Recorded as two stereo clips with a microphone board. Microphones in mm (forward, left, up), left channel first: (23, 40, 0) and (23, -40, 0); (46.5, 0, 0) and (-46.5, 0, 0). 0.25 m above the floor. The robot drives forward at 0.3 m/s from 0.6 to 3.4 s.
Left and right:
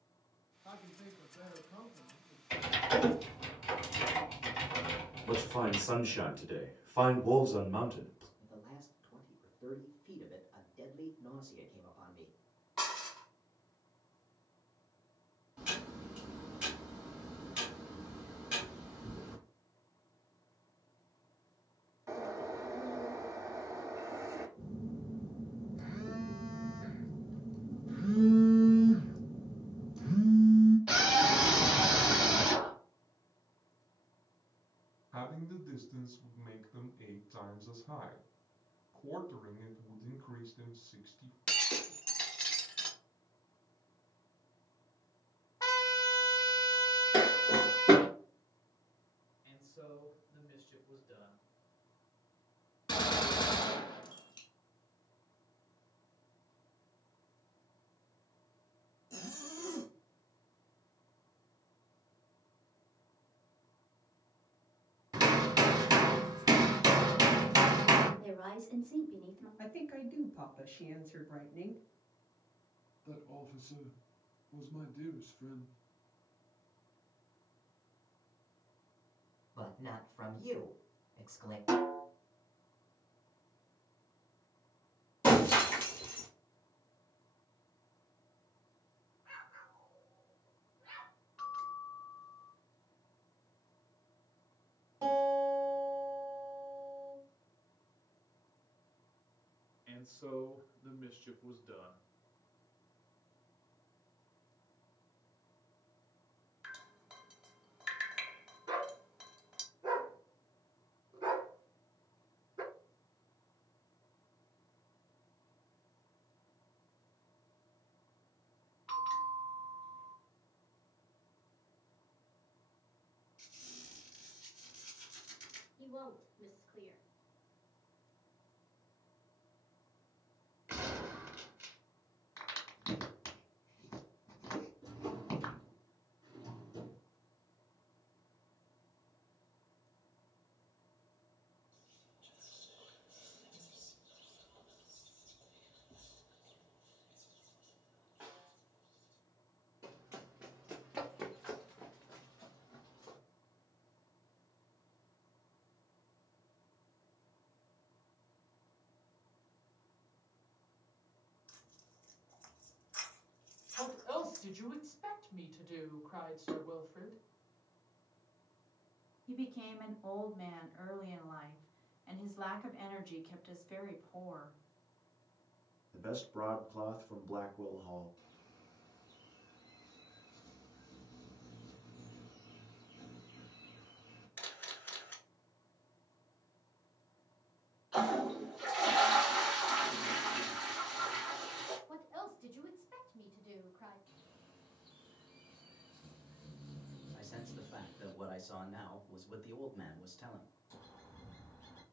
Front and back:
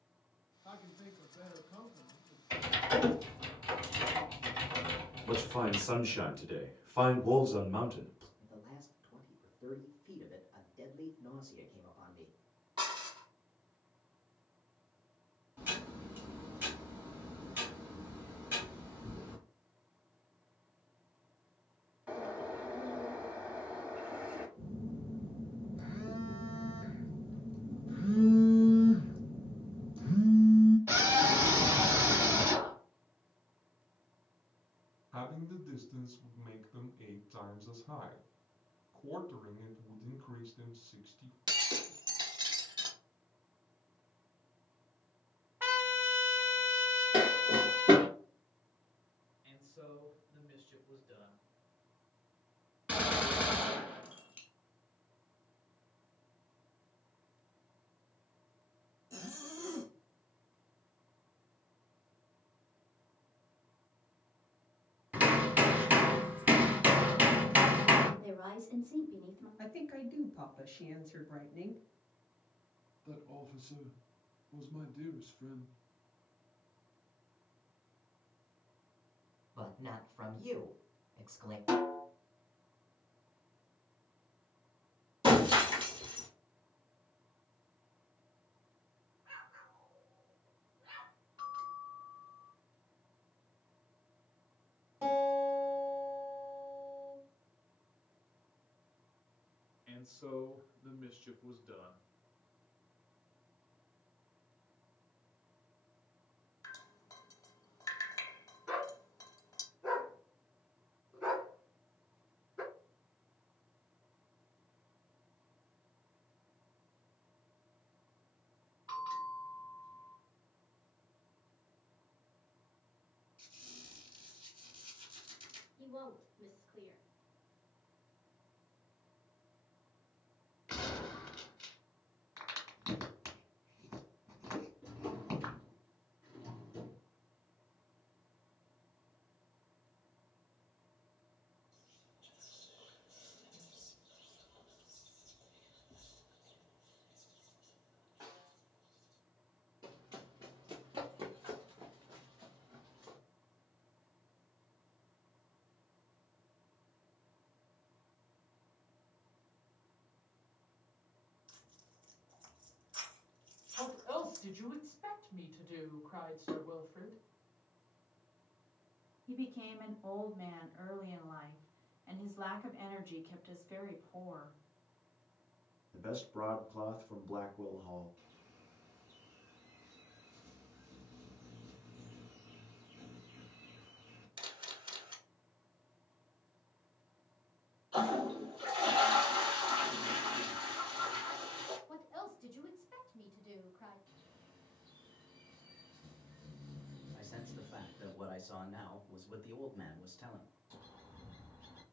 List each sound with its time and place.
0.6 s a man speaking: 40° left, 1.0 m; by 2.4 s 140° left, 1.0 m
2.5 s typing on a keyboard: 170° right, 1.9 m
5.2 s a man speaking: 145° right, 1.8 m
8.4 s a man speaking: 175° left, 1.8 m
12.8 s dishes clattering: 175° left, 1.2 m
15.6 s ticking: 145° right, 1.1 m
22.1 s a bird: 115° right, 0.5 m
24.6 s a phone buzzing: 170° right, 1.0 m
30.9 s a scream: 160° right, 1.0 m
35.1 s a man speaking: 120° right, 1.9 m
41.5 s breaking glass: 165° left, 0.6 m
45.6 s a trumpet: 115° left, 0.6 m
47.1 s footsteps: 145° right, 1.0 m
49.4 s a man speaking: 125° left, 1.6 m
52.9 s a gunshot: 105° left, 0.7 m
59.1 s a zipper: 135° left, 0.8 m
65.1 s hammering: 110° right, 0.6 m
68.2 s a woman speaking: 170° left, 1.3 m
69.6 s a woman speaking: 80° left, 1.2 m
73.0 s a man speaking: 110° left, 1.1 m
79.5 s a man speaking: 125° left, 1.3 m
81.7 s a snare drum: 125° right, 1.7 m
85.2 s breaking glass: 155° left, 0.9 m
89.2 s an explosion: 165° left, 1.2 m
91.4 s a bell: 170° left, 1.2 m
95.0 s a guitar: 130° right, 1.5 m
99.9 s a man speaking: 120° right, 0.9 m
106.6 s dripping: 15° right, 0.6 m
108.7 s a dog barking: 100° right, 1.0 m
118.9 s a bell: straight behind, 2.0 m
123.4 s a squeak: 165° right, 1.9 m
125.8 s a woman speaking: 140° right, 1.3 m
130.7 s a gunshot: 75° right, 0.7 m
132.4 s a crack: 140° left, 1.5 m
134.8 s a drawer: 120° right, 1.4 m
141.7 s whispering: 115° right, 1.1 m
148.2 s a snare drum: 150° right, 1.5 m
149.8 s running footsteps: 140° right, 1.2 m; by 153.2 s 125° left, 1.1 m
161.5 s tearing paper: 155° left, 1.1 m
163.8 s a woman speaking: straight behind, 1.2 m
166.5 s dishes clattering: 165° right, 0.9 m
169.3 s a woman speaking: 155° left, 1.2 m
175.9 s a man speaking: 130° right, 1.1 m
178.2 s a bird: 120° left, 1.1 m
184.4 s a camera shutter: 155° left, 0.5 m
187.9 s a toilet flushing: 170° right, 1.4 m
191.9 s a woman speaking: 80° right, 1.1 m
194.1 s a bird: 160° right, 1.9 m
197.1 s a man speaking: straight behind, 1.6 m
200.7 s a bird: 125° left, 1.0 m